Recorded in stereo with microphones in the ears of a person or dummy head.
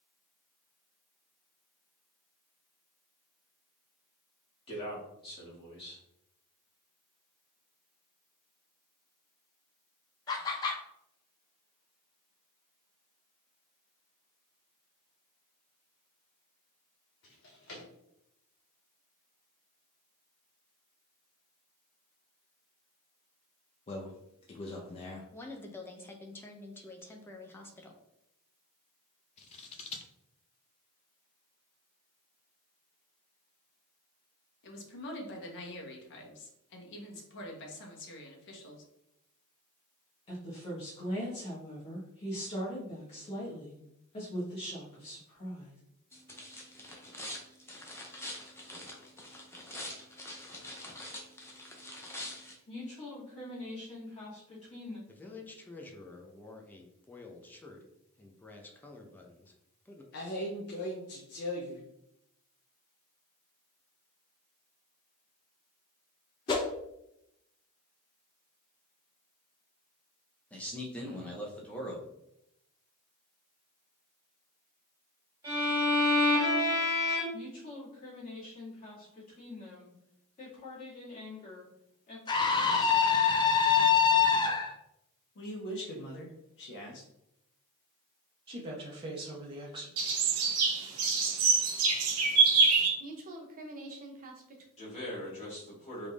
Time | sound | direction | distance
4.7 | a man speaking | 30° left (ahead or behind) | 1.9 m
10.3 | laughter | 20° left (ahead or behind) | 0.6 m
17.2 | a drawer | 60° left (ahead or behind) | 1.7 m
23.9 | a man speaking | 30° left (ahead or behind) | 0.6 m
25.3 | a woman speaking | 10° left (ahead or behind) | 0.5 m
29.4 | scissors | 35° left (ahead or behind) | 0.6 m
34.6 | a woman speaking | 60° left (ahead or behind) | 1.2 m
40.3 | a woman speaking | 30° left (ahead or behind) | 1.3 m
46.1 | tearing paper | 15° left (ahead or behind) | 0.6 m
52.7 | a woman speaking | 35° left (ahead or behind) | 2 m
55.1 | a man speaking | 10° left (ahead or behind) | 0.6 m
60.1 | a man speaking | 50° left (ahead or behind) | 0.7 m
66.5 | a whoosh | 20° left (ahead or behind) | 0.6 m
70.5 | a man speaking | 10° left (ahead or behind) | 1.0 m
75.4 | a violin | 20° right (ahead or behind) | 2.5 m
77.3 | a woman speaking | 40° left (ahead or behind) | 2.5 m
82.3 | a scream | 25° left (ahead or behind) | 0.5 m
85.3 | a man speaking | 60° left (ahead or behind) | 1.3 m
88.5 | a woman speaking | 25° right (ahead or behind) | 1.0 m
90.0 | a bird | 85° right | 1.1 m
93.0 | a woman speaking | 45° right (ahead or behind) | 0.8 m
94.8 | a man speaking | 35° left (ahead or behind) | 2.5 m